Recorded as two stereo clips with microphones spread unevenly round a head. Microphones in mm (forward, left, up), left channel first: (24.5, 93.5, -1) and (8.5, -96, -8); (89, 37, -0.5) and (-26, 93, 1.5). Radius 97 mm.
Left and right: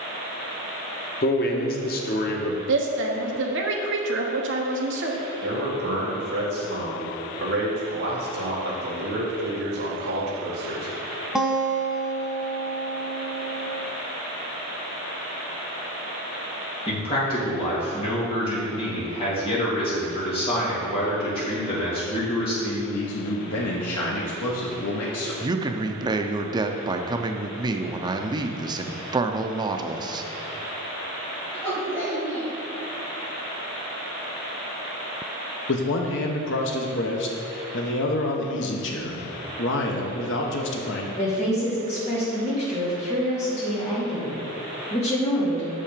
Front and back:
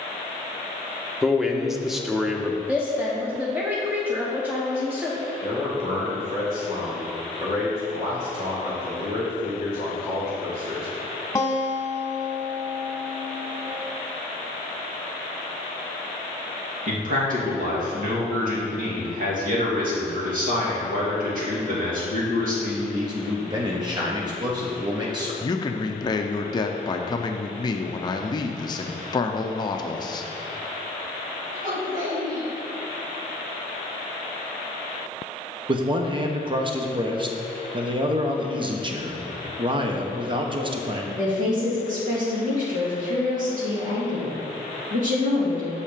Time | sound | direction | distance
1.2 | a man speaking | 70° left | 1.1 m
2.7 | a woman speaking | 125° right | 1.1 m
5.4 | a man speaking | 135° right | 2 m
11.3 | a guitar | straight ahead | 1.7 m
16.9 | a man speaking | 150° left | 2.5 m
22.9 | a man speaking | 95° left | 1.1 m
25.4 | a man speaking | 45° right | 0.5 m
31.5 | a woman speaking | 165° left | 2.5 m
35.7 | a man speaking | 105° left | 1.1 m
41.2 | a woman speaking | 145° left | 3 m